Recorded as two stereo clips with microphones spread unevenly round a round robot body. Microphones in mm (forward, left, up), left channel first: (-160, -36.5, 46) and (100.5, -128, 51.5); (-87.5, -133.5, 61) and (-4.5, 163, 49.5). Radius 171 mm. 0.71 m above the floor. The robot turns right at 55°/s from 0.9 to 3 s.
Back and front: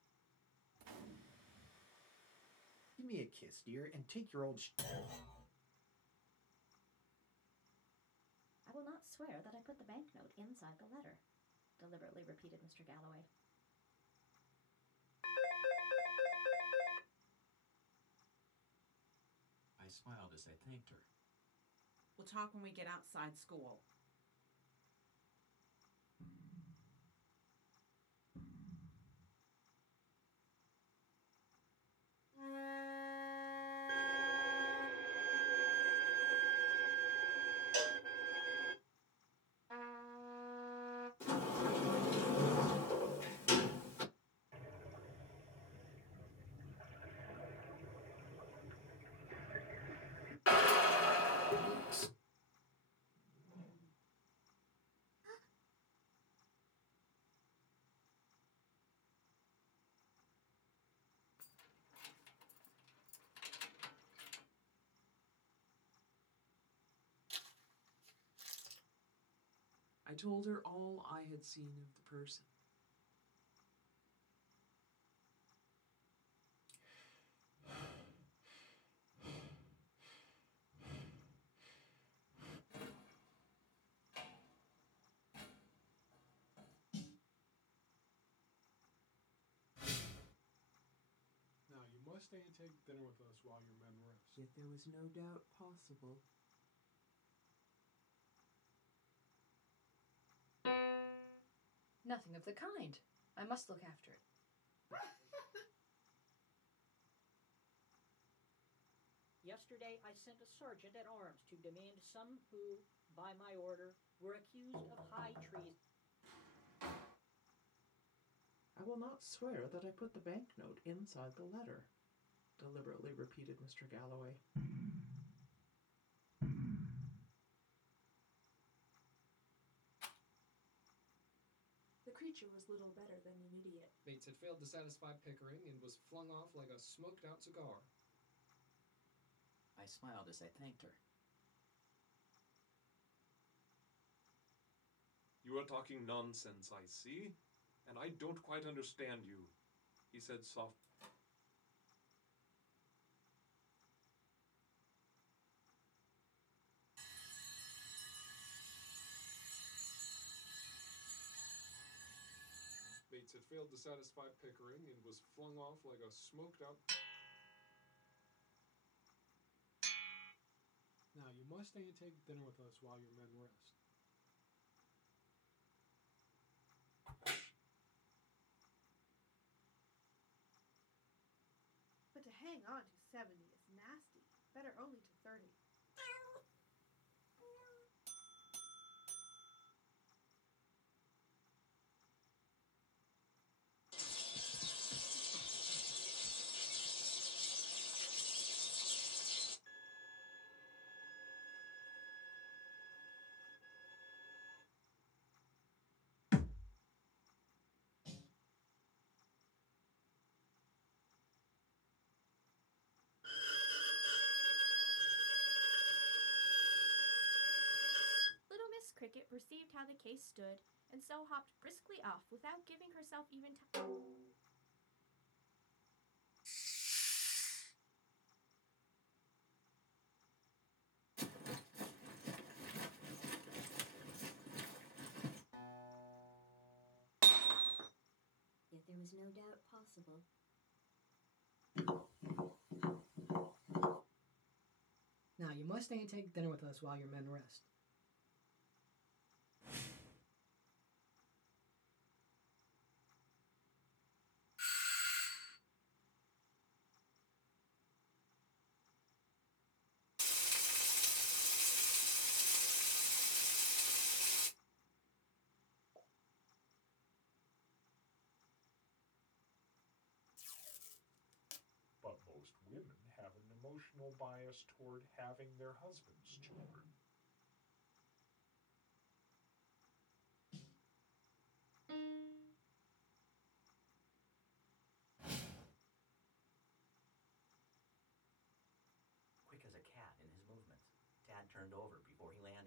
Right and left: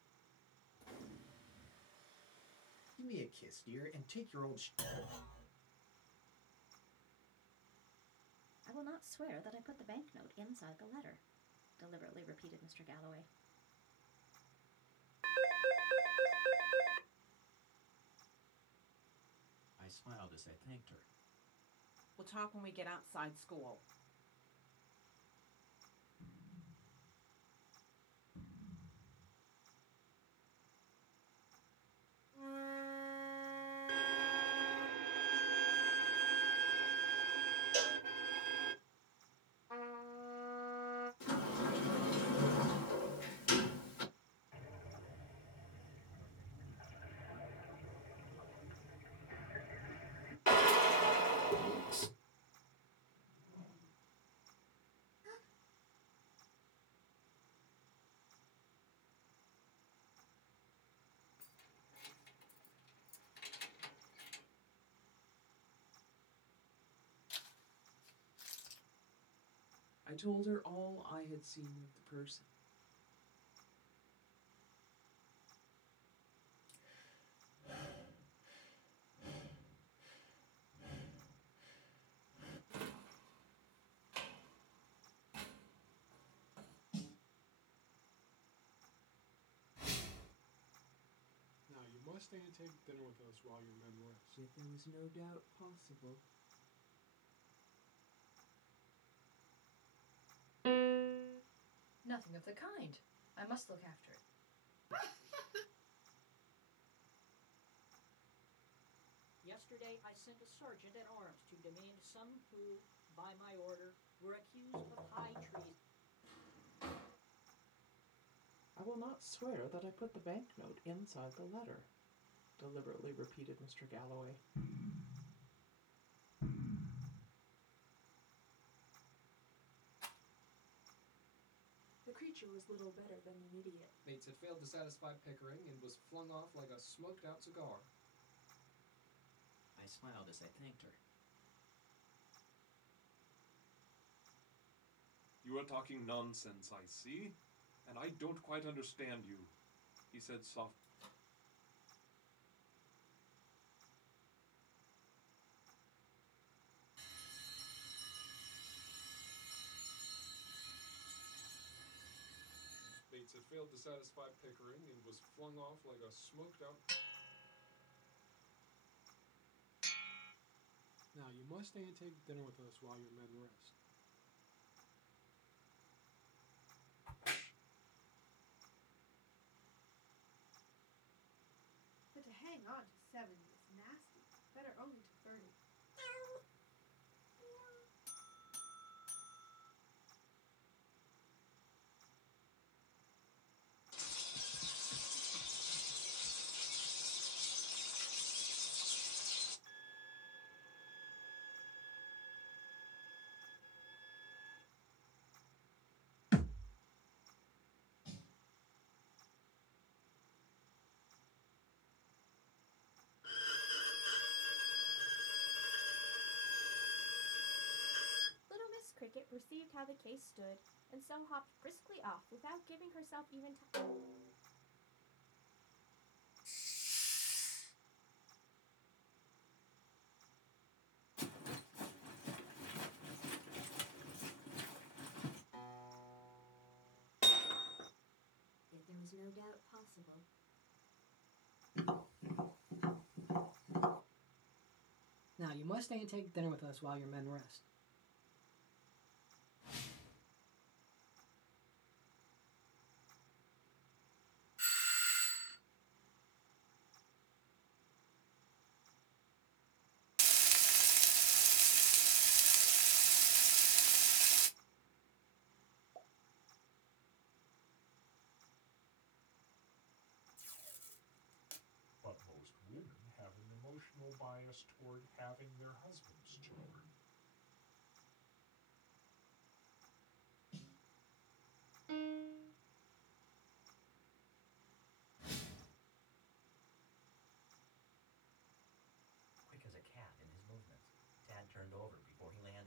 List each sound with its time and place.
0.8 s a gunshot: 30° right, 0.5 m; by 1.9 s 30° left, 0.5 m
3.0 s a man speaking: 120° right, 0.7 m
4.8 s a clunk: 150° right, 1.6 m
8.7 s a woman speaking: 65° left, 0.6 m
15.2 s a phone ringing: 125° left, 0.5 m
19.8 s a man speaking: 10° right, 1.2 m
22.2 s a woman speaking: 20° right, 0.7 m
26.2 s an explosion: 130° right, 1.0 m
32.3 s a flute: 165° right, 1.2 m
33.9 s a violin: 55° left, 0.5 m
37.7 s a cowbell: straight ahead, 1.0 m
39.7 s a trumpet: 105° right, 1.8 m
41.2 s a sliding door: 115° right, 1.3 m
44.5 s breathing: 90° right, 1.1 m
50.5 s a drill: 170° right, 1.6 m
53.1 s a whoosh: 130° right, 1.4 m
55.2 s a gasp: 10° left, 0.6 m
61.4 s keys jangling: 165° right, 0.6 m
67.3 s a zipper: 90° right, 0.7 m
70.1 s a woman speaking: 35° right, 1.0 m
76.7 s breathing: 110° right, 1.5 m
82.7 s a drawer: 105° left, 0.6 m
86.9 s a snare drum: 170° right, 1.1 m
89.8 s a whoosh: 160° right, 1.7 m
91.7 s a man speaking: 85° left, 0.8 m
94.4 s a woman speaking: 130° right, 0.7 m
100.7 s a piano: 140° left, 0.6 m
102.0 s a woman speaking: 120° right, 1.4 m
104.9 s laughter: 85° left, 0.6 m
109.4 s a man speaking: 115° right, 1.3 m
114.7 s knocking: straight ahead, 1.0 m
116.2 s a drawer: 25° right, 0.7 m
118.8 s a woman speaking: 165° right, 0.8 m
124.5 s an explosion: 105° right, 1.6 m
130.0 s a rattle: 175° left, 0.8 m
132.1 s a woman speaking: 95° right, 1.3 m
134.1 s a man speaking: 60° right, 1.3 m
139.8 s a man speaking: 125° right, 1.1 m
145.4 s a man speaking: 165° right, 1.4 m
150.8 s a microwave: 100° right, 1.6 m
157.0 s a bell: straight ahead, 1.1 m
163.1 s a man speaking: 125° right, 1.5 m
166.9 s a bell: 15° right, 1.3 m
171.1 s a man speaking: 125° left, 0.5 m
177.1 s a crack: 85° right, 1.3 m
182.2 s a woman speaking: 105° right, 1.2 m
186.0 s a cat meowing: straight behind, 0.6 m
188.1 s a buzzer: 80° right, 0.6 m
193.9 s a bird: 130° right, 0.7 m
199.7 s a violin: 90° right, 1.4 m
206.3 s a thud: 160° right, 1.5 m
208.1 s a snare drum: 115° right, 1.8 m
213.2 s a violin: 90° right, 1.1 m
218.5 s a woman speaking: 25° right, 0.6 m
223.7 s a snare drum: 75° right, 1.3 m
226.4 s a hiss: 110° right, 1.1 m
231.2 s a rattle: 75° right, 1.3 m
235.5 s a guitar: 100° right, 1.3 m
237.2 s hammering: 35° right, 0.9 m
238.7 s a woman speaking: 135° right, 1.4 m
241.8 s tapping: 165° right, 1.3 m
245.4 s a man speaking: 15° left, 0.6 m
249.6 s a whoosh: 105° right, 0.6 m
254.6 s a doorbell: 150° left, 1.0 m
260.2 s frying: 60° left, 0.5 m
265.9 s a pop: 55° left, 0.6 m
270.4 s tape being pulled: 170° left, 0.7 m
272.0 s a man speaking: 105° right, 1.8 m
276.1 s a whoosh: 80° right, 1.2 m
280.5 s a snare drum: 175° right, 0.8 m
281.9 s a piano: 35° left, 0.9 m
285.2 s a whoosh: 100° right, 0.6 m
289.5 s a man speaking: 105° right, 1.8 m